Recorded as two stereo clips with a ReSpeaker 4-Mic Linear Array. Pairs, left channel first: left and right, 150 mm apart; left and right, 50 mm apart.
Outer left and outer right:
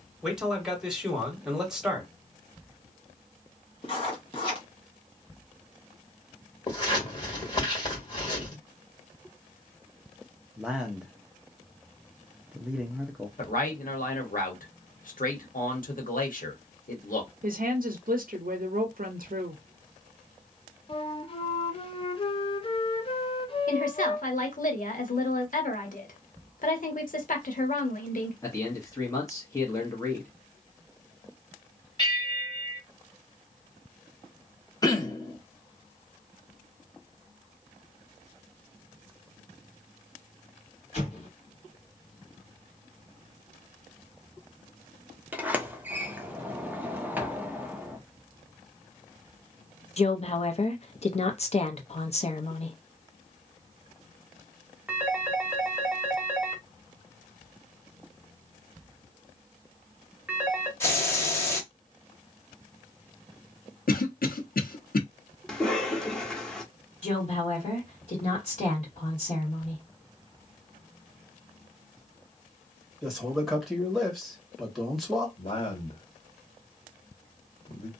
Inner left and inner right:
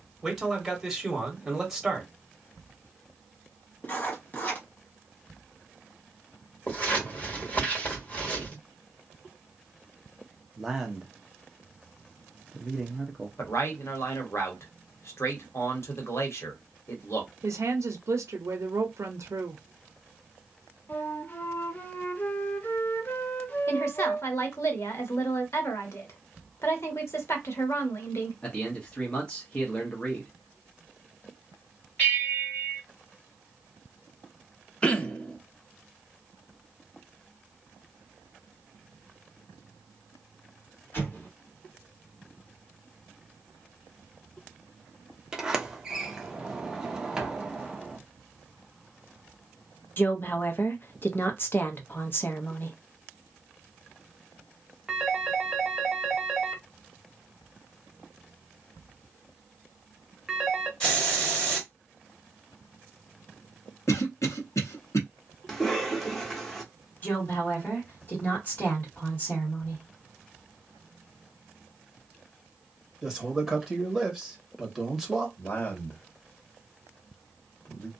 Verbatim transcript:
Wait till I've got this shoe on, and let's start. Land. The leading article. But right in our line of route, straight on to the glacier, it looked. His hands is blistered where the rope run through. In herself, I like Lydia as little as ever I did. But I think we've suspected her wrongly in being... At the end of three months, he had learned to read. Job, however, did not stand upon ceremony. Job, however, did not stand upon ceremony. Just hold the cup to your lips, but don't swallow. Land.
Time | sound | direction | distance
0.2 | a man speaking | 5° right (ahead or behind) | 1.4 m
3.8 | writing | 35° left (ahead or behind) | 1.1 m
6.7 | scissors | 30° left (ahead or behind) | 1.6 m
10.6 | a man speaking | 5° right (ahead or behind) | 0.6 m
13.4 | a man speaking | 70° left (ahead or behind) | 1.0 m
17.4 | a woman speaking | 70° right (ahead or behind) | 0.6 m
20.9 | a flute | 40° left (ahead or behind) | 0.6 m
23.7 | a woman speaking | 65° left (ahead or behind) | 1.0 m
28.4 | a man speaking | 20° left (ahead or behind) | 1.0 m
32.0 | a bell | 30° left (ahead or behind) | 2.0 m
34.8 | throat clearing | 25° left (ahead or behind) | 0.6 m
40.9 | an explosion | 45° left (ahead or behind) | 1.6 m
45.3 | a sliding door | 15° right (ahead or behind) | 0.6 m
50.0 | a woman speaking | 45° left (ahead or behind) | 0.6 m
54.9 | a phone ringing | 10° right (ahead or behind) | 0.7 m
60.8 | a hiss | 15° left (ahead or behind) | 1.8 m
63.9 | a cough | 85° left | 0.7 m
65.5 | a cough | 5° left (ahead or behind) | 1.1 m
67.0 | a woman speaking | 50° left (ahead or behind) | 1.6 m
73.0 | a man speaking | centre (ahead or behind) | 1.5 m
75.4 | a man speaking | 55° left (ahead or behind) | 1.1 m